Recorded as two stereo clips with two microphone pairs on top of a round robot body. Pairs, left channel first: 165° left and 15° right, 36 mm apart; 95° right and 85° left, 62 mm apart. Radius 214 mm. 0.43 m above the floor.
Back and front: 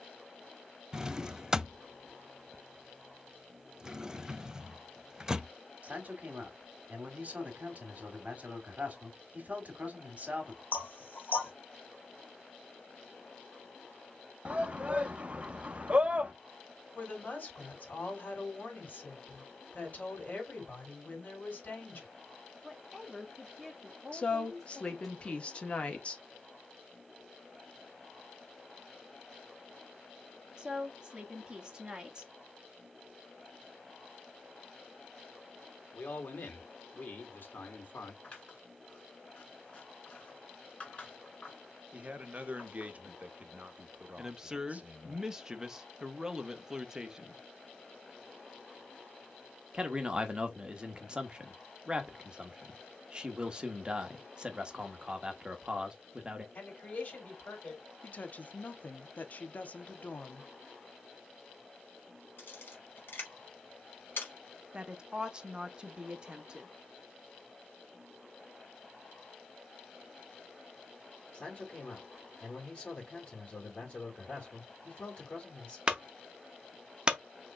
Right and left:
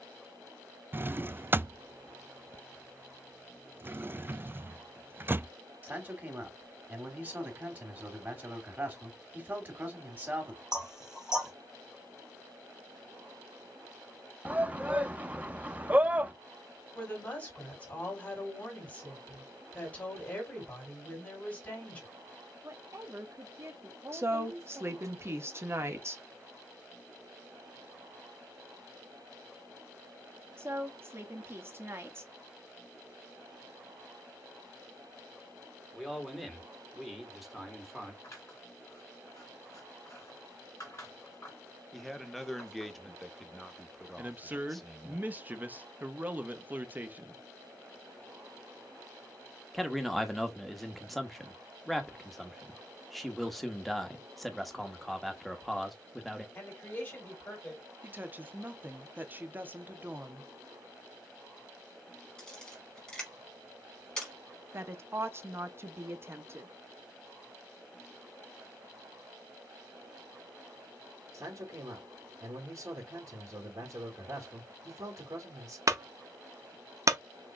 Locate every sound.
0.9 s a drawer: 55° left, 0.5 m
5.8 s a man speaking: 35° left, 2.5 m
10.7 s knocking: 165° left, 2 m
14.4 s a shout: 30° left, 1.1 m
16.9 s a woman speaking: 160° right, 4 m
22.6 s a woman speaking: 80° left, 1.3 m
24.1 s a woman speaking: 120° left, 1.7 m
30.6 s a woman speaking: 50° left, 1.7 m
35.9 s a man speaking: 175° left, 2 m
38.2 s scissors: 140° right, 3.5 m
41.9 s a man speaking: 5° right, 1.1 m
44.2 s a man speaking: 55° left, 1.0 m
49.7 s a man speaking: straight ahead, 1.3 m
56.5 s a man speaking: 155° right, 4 m
58.0 s a woman speaking: 140° left, 1.2 m
62.4 s a camera shutter: 170° right, 3 m
64.7 s a woman speaking: 50° left, 1.0 m
71.3 s a man speaking: 110° left, 2 m
75.9 s a clunk: 55° left, 0.9 m